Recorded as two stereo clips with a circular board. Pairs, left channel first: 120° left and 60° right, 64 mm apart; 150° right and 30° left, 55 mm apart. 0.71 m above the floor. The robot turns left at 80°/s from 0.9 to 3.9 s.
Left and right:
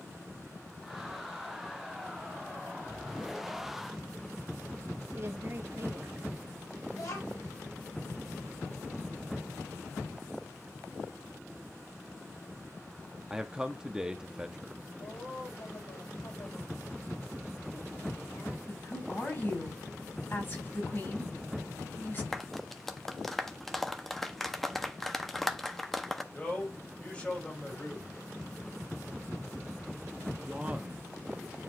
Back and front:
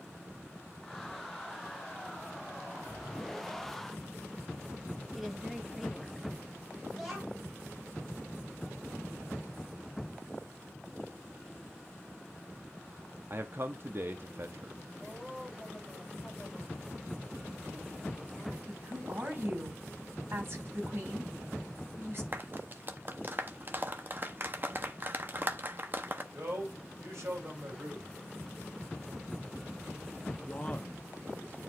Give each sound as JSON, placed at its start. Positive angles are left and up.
{"t": 5.2, "sound": "a woman speaking", "azimuth_deg": -60, "distance_m": 0.7}
{"t": 6.9, "sound": "a child speaking", "azimuth_deg": 115, "distance_m": 2.5}
{"t": 13.3, "sound": "a man speaking", "azimuth_deg": 15, "distance_m": 0.9}
{"t": 15.0, "sound": "a woman speaking", "azimuth_deg": 130, "distance_m": 3.0}
{"t": 18.7, "sound": "a woman speaking", "azimuth_deg": 70, "distance_m": 4.5}
{"t": 22.3, "sound": "a clap", "azimuth_deg": 35, "distance_m": 0.8}
{"t": 26.3, "sound": "a man speaking", "azimuth_deg": 55, "distance_m": 3.0}
{"t": 30.5, "sound": "a man speaking", "azimuth_deg": -115, "distance_m": 0.7}